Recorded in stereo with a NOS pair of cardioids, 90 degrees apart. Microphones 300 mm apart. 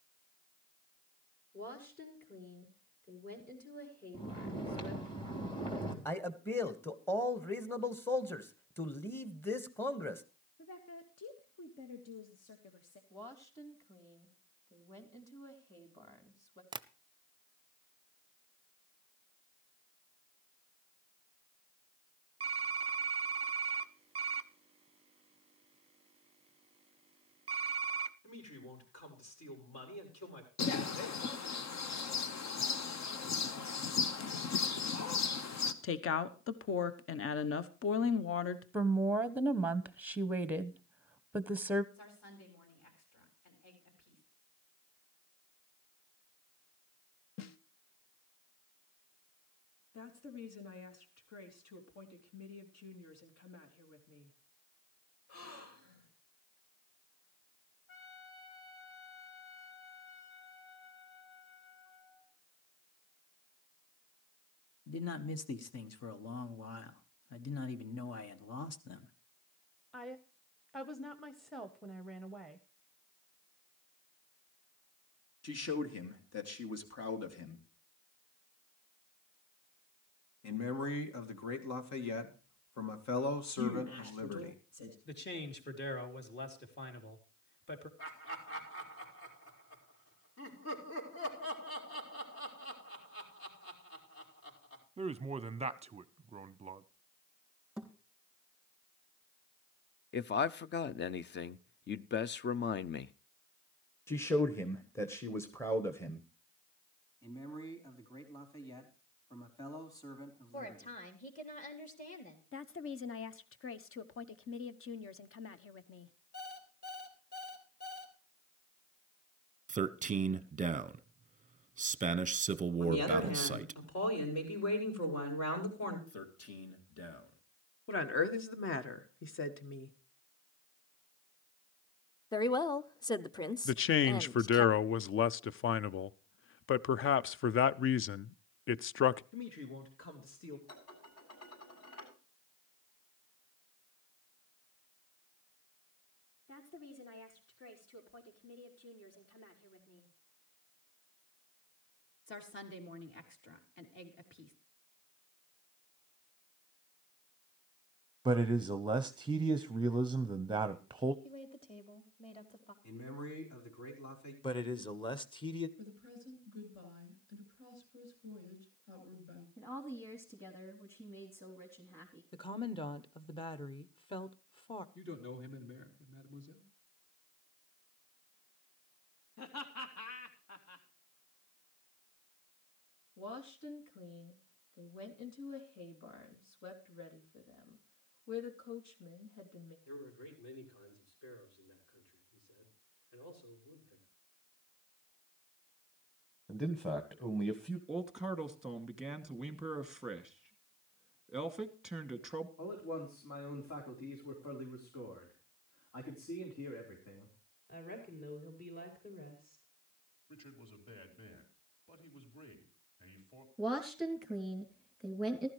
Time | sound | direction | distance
1.5 | a woman speaking | 35° left | 4.5 m
4.1 | snoring | 15° left | 3.5 m
6.0 | a man speaking | 10° left | 1.6 m
10.6 | a woman speaking | 60° left | 1.8 m
13.1 | a woman speaking | 10° left | 3.5 m
16.7 | tapping | 15° right | 0.6 m
22.4 | typing on a keyboard | 20° right | 0.9 m
28.2 | a man speaking | 65° left | 7 m
30.6 | a bird | 65° left | 1.3 m
35.8 | a woman speaking | 50° left | 0.9 m
38.7 | a woman speaking | 5° right | 1.0 m
41.9 | a woman speaking | 70° left | 8 m
47.4 | a snare drum | 65° left | 0.8 m
49.9 | a woman speaking | 60° left | 3.5 m
55.3 | a gasp | 65° left | 7 m
57.9 | a trumpet | 65° left | 6 m
64.9 | a man speaking | 55° left | 1.5 m
69.9 | a woman speaking | straight ahead | 1.0 m
75.4 | a man speaking | 55° left | 2.5 m
80.4 | a man speaking | 65° left | 2 m
83.6 | a man speaking | 70° left | 9.5 m
85.0 | a man speaking | 35° left | 3 m
88.0 | laughter | 55° left | 5.5 m
95.0 | a man speaking | 20° right | 0.8 m
97.8 | a thud | straight ahead | 4 m
100.1 | a man speaking | 40° left | 0.6 m
104.1 | a man speaking | 10° left | 1.2 m
107.2 | a man speaking | 10° left | 4 m
110.5 | a woman speaking | 25° left | 3.5 m
112.5 | a woman speaking | 45° left | 1.1 m
116.3 | an alarm clock | 35° left | 3.5 m
119.7 | a man speaking | 25° right | 0.8 m
122.8 | a woman speaking | 65° left | 7.5 m
126.1 | a man speaking | 55° left | 2.5 m
127.9 | a woman speaking | 45° left | 1.5 m
132.3 | a woman speaking | 15° left | 0.6 m
133.7 | a man speaking | 45° left | 0.5 m
139.3 | a man speaking | 45° left | 2.5 m
140.7 | dishes clattering | 60° left | 7 m
146.5 | a woman speaking | 55° left | 5.5 m
152.3 | a woman speaking | 40° left | 3.5 m
158.2 | a man speaking | 15° right | 0.8 m
161.2 | a woman speaking | 20° left | 3.5 m
162.8 | a man speaking | 65° left | 5 m
164.4 | a man speaking | 15° left | 1.2 m
165.8 | a woman speaking | 70° left | 9.5 m
169.6 | a woman speaking | 10° left | 3 m
172.3 | a woman speaking | 15° left | 1.0 m
174.9 | a man speaking | 40° left | 3.5 m
179.4 | laughter | 65° left | 3 m
183.2 | a woman speaking | 70° left | 3 m
189.8 | a man speaking | 65° left | 6.5 m
196.5 | a man speaking | straight ahead | 1.5 m
197.9 | a man speaking | straight ahead | 2 m
202.6 | a man speaking | 70° left | 4 m
207.7 | a woman speaking | 35° left | 5 m
210.3 | a man speaking | 20° left | 4 m
213.6 | a woman speaking | straight ahead | 3 m